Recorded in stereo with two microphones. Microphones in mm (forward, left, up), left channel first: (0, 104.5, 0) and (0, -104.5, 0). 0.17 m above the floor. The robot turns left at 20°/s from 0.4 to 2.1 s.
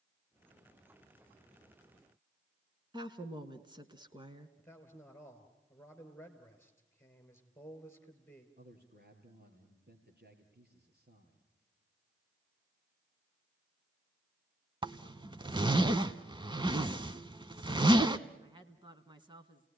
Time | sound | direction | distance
2.9 | a woman speaking | 20° right (ahead or behind) | 1.5 m
4.6 | a man speaking | 10° left (ahead or behind) | 3 m
8.6 | a man speaking | 55° right (ahead or behind) | 4 m
14.8 | a zipper | 25° right (ahead or behind) | 0.6 m
18.4 | a woman speaking | 25° right (ahead or behind) | 1.5 m